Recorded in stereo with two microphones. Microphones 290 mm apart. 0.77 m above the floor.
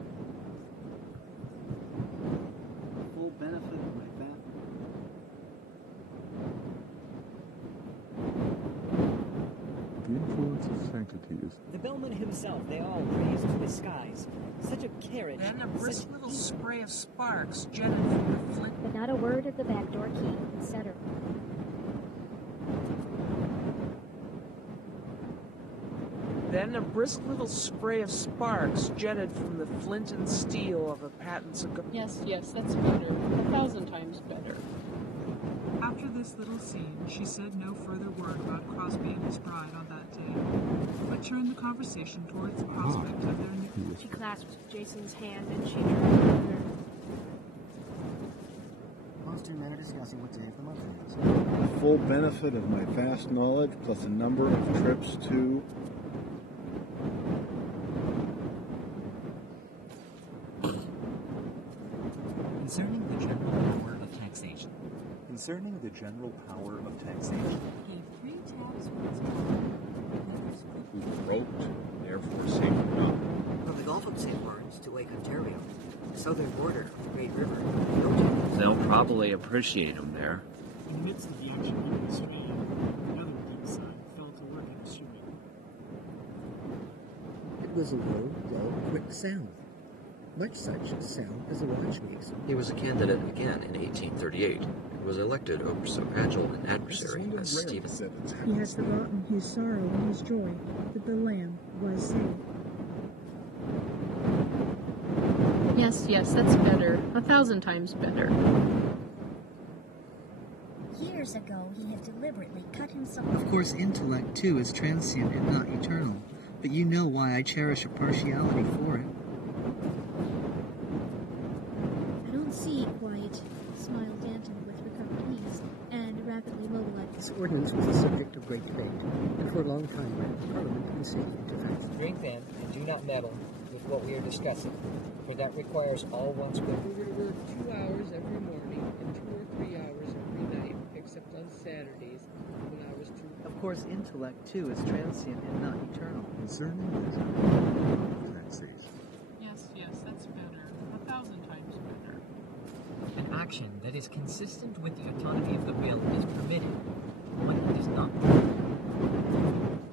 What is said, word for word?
Full benefit of my back. The influence of sanctity is... The bellman himself, they all raised to the skies. Such a carriage. Then a brisk little heat. Spray of sparks jetted from the flint. But not a word of the back door key, et cetera. Then a brisk little spray of sparks jetted from the flint and steel of a patent cigar. Yes, yes, that's better. A thousand times better. After this little scene, she said no further word about Crosby and his bride on that day, but turned the conversation towards the prospect of their new... She clasped Jason's hand and she drew her. Those two men are discussing what day of the month it is. The full benefit of my vast knowledge, plus a number of trips to... Concerning the general power of taxation. Concerning the general power of taxation. He three taps once who wrote, therefore sacred up. From the Gulf of Saint Lawrence to Lake Ontario, the southern border of the Great River, no temples. They'll probably appreciate him there. In the midst of the action in the city, another deep sigh fell to work in the street. It was a low, dull, quick sound. Much such a sound as a watch makes. He was a candidate again in eighteen thirty-eight and was elected over so agile an adversary as Stephen. He has forgotten his sorrow and his joy that the lamb was saved. Yes, yes, that's better. A thousand times better. Years ago, he had deliberately cut himself. Of course, intellect, too, is transient and not eternal. But you know why I cherish a partiality for it. See quite, smiled Danton with recovered ease, and rapidly mobilized. This ordinance was a subject of great debate, and for a long time ran the Parliament and State into fact. Drink then, and do not meddle with what we are discussing, for that requires all one's will. We were to work two hours every morning and two or three hours every night, except on Saturdays when I was too. Of course, intellect too is transient and not eternal. Concerning the general taxation. Yes, yes, that's better. A thousand times better. An action that is consistent with the autonomy of the bill is permitted when it is not.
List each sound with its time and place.
1.1 s knocking: 65° right (ahead or behind)
3.0 s a man speaking: 60° right (ahead or behind)
10.0 s a man speaking: 10° right (ahead or behind)
11.7 s a man speaking: 25° right (ahead or behind)
15.4 s a woman speaking: 75° right (ahead or behind)
18.8 s a woman speaking: 5° left (ahead or behind)
26.5 s a woman speaking: 5° right (ahead or behind)
31.9 s a woman speaking: 20° right (ahead or behind)
35.8 s a woman speaking: 65° right (ahead or behind)
42.7 s a man speaking: 25° right (ahead or behind)
44.0 s a woman speaking: 5° left (ahead or behind)
49.2 s a man speaking: 10° right (ahead or behind)
51.6 s a man speaking: 35° left (ahead or behind)
60.6 s a door slam: 55° left (ahead or behind)
62.6 s a man speaking: 70° right (ahead or behind)
65.3 s a man speaking: 10° right (ahead or behind)
67.8 s a woman speaking: 85° right
70.9 s a man speaking: 40° left (ahead or behind)
73.7 s a man speaking: 70° left (ahead or behind)
78.6 s a man speaking: 55° right (ahead or behind)
80.9 s a man speaking: 65° left (ahead or behind)
87.6 s a man speaking: 45° right (ahead or behind)
92.5 s a man speaking: 50° left (ahead or behind)
96.9 s a man speaking: 40° left (ahead or behind)
98.5 s a woman speaking: 35° right (ahead or behind)
105.8 s a woman speaking: 55° right (ahead or behind)
110.9 s a woman speaking: 35° left (ahead or behind)
113.3 s a man speaking: 35° left (ahead or behind)
122.2 s a woman speaking: 40° right (ahead or behind)
127.2 s a man speaking: 10° left (ahead or behind)
132.0 s a man speaking: 25° left (ahead or behind)
136.8 s a woman speaking: 35° left (ahead or behind)
143.4 s a man speaking: 5° left (ahead or behind)
146.4 s a man speaking: 10° left (ahead or behind)
149.4 s a woman speaking: 70° right (ahead or behind)
153.2 s a man speaking: 70° right (ahead or behind)